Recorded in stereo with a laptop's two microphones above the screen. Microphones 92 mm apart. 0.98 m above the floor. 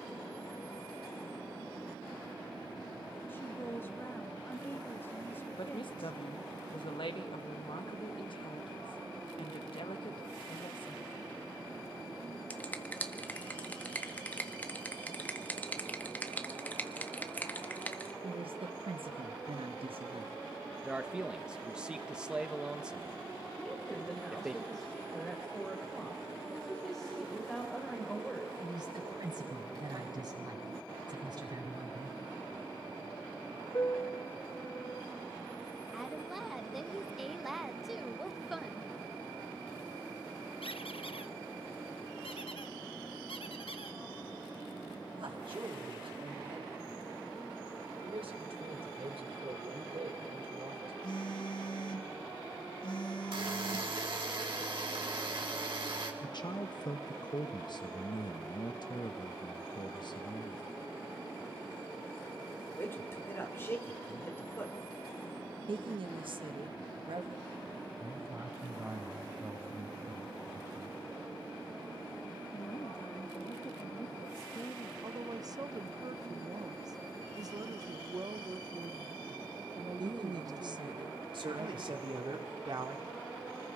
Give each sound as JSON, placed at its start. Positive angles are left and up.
{"t": 3.3, "sound": "a woman speaking", "side_deg": 25, "distance_m": 0.9}
{"t": 5.6, "sound": "a woman speaking", "side_deg": 65, "distance_m": 1.2}
{"t": 12.5, "sound": "a finger snap", "side_deg": 20, "distance_m": 1.6}
{"t": 18.2, "sound": "a woman speaking", "side_deg": -80, "distance_m": 0.9}
{"t": 20.8, "sound": "a man speaking", "side_deg": -10, "distance_m": 1.1}
{"t": 23.6, "sound": "a woman speaking", "side_deg": 5, "distance_m": 4.0}
{"t": 28.6, "sound": "a woman speaking", "side_deg": -50, "distance_m": 8.5}
{"t": 33.7, "sound": "a piano", "side_deg": 40, "distance_m": 1.3}
{"t": 35.9, "sound": "a woman speaking", "side_deg": 0, "distance_m": 0.6}
{"t": 40.6, "sound": "a squeak", "side_deg": 80, "distance_m": 0.7}
{"t": 45.2, "sound": "a man speaking", "side_deg": -65, "distance_m": 6.0}
{"t": 48.0, "sound": "a man speaking", "side_deg": -80, "distance_m": 3.5}
{"t": 51.0, "sound": "a phone buzzing", "side_deg": 60, "distance_m": 2.0}
{"t": 53.3, "sound": "a buzzer", "side_deg": -65, "distance_m": 3.5}
{"t": 56.2, "sound": "a man speaking", "side_deg": 50, "distance_m": 0.8}
{"t": 62.8, "sound": "a man speaking", "side_deg": 25, "distance_m": 4.0}
{"t": 65.7, "sound": "a woman speaking", "side_deg": -65, "distance_m": 1.1}
{"t": 68.0, "sound": "a man speaking", "side_deg": -25, "distance_m": 5.0}
{"t": 72.5, "sound": "a woman speaking", "side_deg": 45, "distance_m": 1.6}
{"t": 75.0, "sound": "a woman speaking", "side_deg": -45, "distance_m": 0.6}
{"t": 80.0, "sound": "a woman speaking", "side_deg": -55, "distance_m": 0.7}
{"t": 81.3, "sound": "a man speaking", "side_deg": -60, "distance_m": 2.5}